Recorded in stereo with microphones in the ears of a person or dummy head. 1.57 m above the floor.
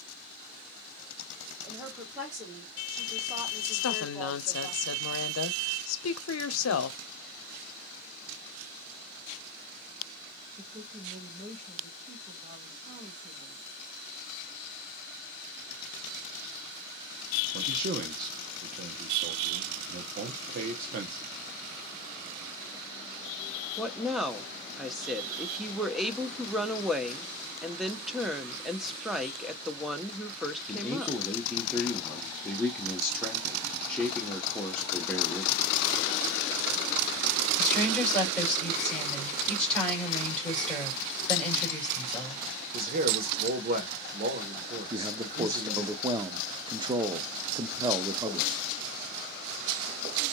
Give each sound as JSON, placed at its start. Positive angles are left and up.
{"t": 1.6, "sound": "a woman speaking", "side_deg": -10, "distance_m": 1.9}
{"t": 3.7, "sound": "a woman speaking", "side_deg": 75, "distance_m": 0.8}
{"t": 10.6, "sound": "a woman speaking", "side_deg": -10, "distance_m": 2.0}
{"t": 17.5, "sound": "a man speaking", "side_deg": -50, "distance_m": 0.9}
{"t": 23.8, "sound": "a woman speaking", "side_deg": 0, "distance_m": 0.9}
{"t": 30.7, "sound": "a man speaking", "side_deg": 10, "distance_m": 1.0}
{"t": 37.6, "sound": "a woman speaking", "side_deg": 5, "distance_m": 4.0}
{"t": 42.7, "sound": "a man speaking", "side_deg": -50, "distance_m": 1.3}
{"t": 44.9, "sound": "a man speaking", "side_deg": -20, "distance_m": 0.7}